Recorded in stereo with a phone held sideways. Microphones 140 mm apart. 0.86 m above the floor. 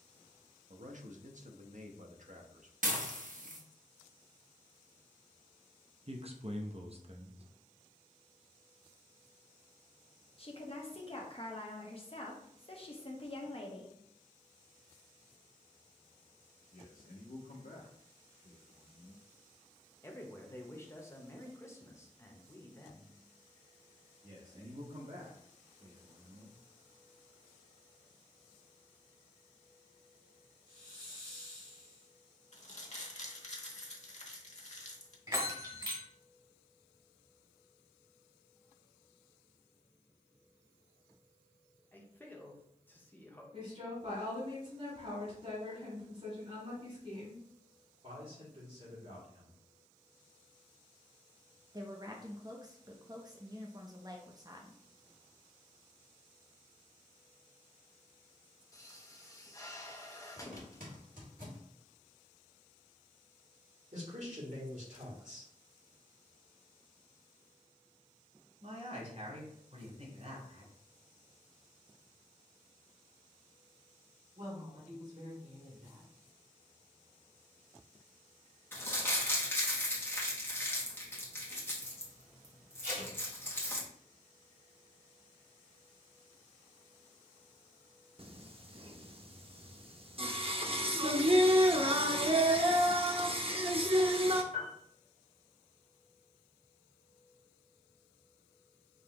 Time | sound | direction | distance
0.7 | a man speaking | 65° right (ahead or behind) | 0.7 m
2.8 | dishes clattering | 75° right (ahead or behind) | 0.8 m
6.1 | a man speaking | 45° right (ahead or behind) | 0.6 m
10.4 | a woman speaking | 40° left (ahead or behind) | 1.0 m
16.7 | a man speaking | 75° left (ahead or behind) | 1.1 m
20.0 | a man speaking | 20° left (ahead or behind) | 0.9 m
24.2 | a man speaking | 65° right (ahead or behind) | 1.4 m
30.7 | a hiss | 70° right (ahead or behind) | 2.5 m
32.5 | crumpling | 55° left (ahead or behind) | 0.9 m
35.3 | a bell | 30° right (ahead or behind) | 1.2 m
41.9 | a man speaking | 15° left (ahead or behind) | 0.9 m
43.5 | a woman speaking | 55° right (ahead or behind) | 2.5 m
48.0 | a man speaking | 55° right (ahead or behind) | 1.9 m
51.7 | a woman speaking | 30° right (ahead or behind) | 0.6 m
58.7 | a pop | 20° left (ahead or behind) | 0.8 m
60.4 | a zipper | 70° right (ahead or behind) | 2.0 m
63.9 | a man speaking | 60° right (ahead or behind) | 1.9 m
68.6 | a man speaking | 55° right (ahead or behind) | 2.5 m
74.3 | a woman speaking | 65° right (ahead or behind) | 2.0 m
78.7 | crumpling | 15° left (ahead or behind) | 1.3 m
82.8 | tape being pulled | 80° right | 2.5 m
88.2 | singing | 40° right (ahead or behind) | 0.5 m
94.5 | a piano | 60° right (ahead or behind) | 2 m